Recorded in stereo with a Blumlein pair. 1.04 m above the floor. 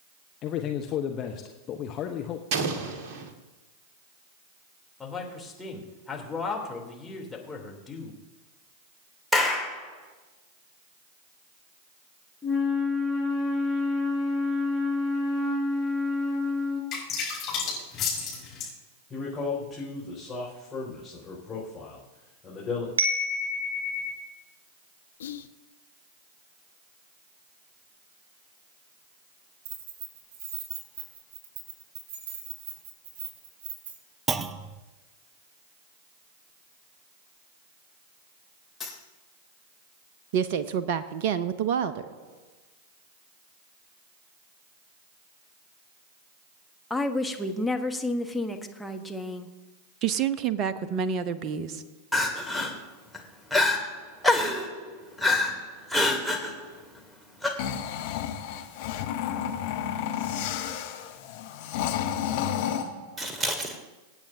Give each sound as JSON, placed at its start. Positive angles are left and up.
{"t": 0.4, "sound": "a man speaking", "azimuth_deg": 35, "distance_m": 0.8}
{"t": 2.5, "sound": "an explosion", "azimuth_deg": -45, "distance_m": 1.8}
{"t": 5.0, "sound": "a man speaking", "azimuth_deg": 10, "distance_m": 3.0}
{"t": 9.3, "sound": "a clap", "azimuth_deg": 0, "distance_m": 3.0}
{"t": 12.4, "sound": "a flute", "azimuth_deg": 10, "distance_m": 5.0}
{"t": 16.9, "sound": "dripping", "azimuth_deg": 35, "distance_m": 6.0}
{"t": 19.1, "sound": "a man speaking", "azimuth_deg": 15, "distance_m": 5.5}
{"t": 23.0, "sound": "a chime", "azimuth_deg": -70, "distance_m": 2.5}
{"t": 25.2, "sound": "whispering", "azimuth_deg": 60, "distance_m": 0.7}
{"t": 29.6, "sound": "keys jangling", "azimuth_deg": -45, "distance_m": 6.5}
{"t": 34.3, "sound": "a clunk", "azimuth_deg": -15, "distance_m": 0.7}
{"t": 38.8, "sound": "a dropped coin", "azimuth_deg": 20, "distance_m": 6.0}
{"t": 40.3, "sound": "a woman speaking", "azimuth_deg": -50, "distance_m": 0.6}
{"t": 46.9, "sound": "a woman speaking", "azimuth_deg": 10, "distance_m": 1.1}
{"t": 50.0, "sound": "a woman speaking", "azimuth_deg": -35, "distance_m": 0.9}
{"t": 52.1, "sound": "crying", "azimuth_deg": 0, "distance_m": 2.0}
{"t": 57.6, "sound": "snoring", "azimuth_deg": 50, "distance_m": 1.1}
{"t": 63.2, "sound": "scissors", "azimuth_deg": -15, "distance_m": 1.7}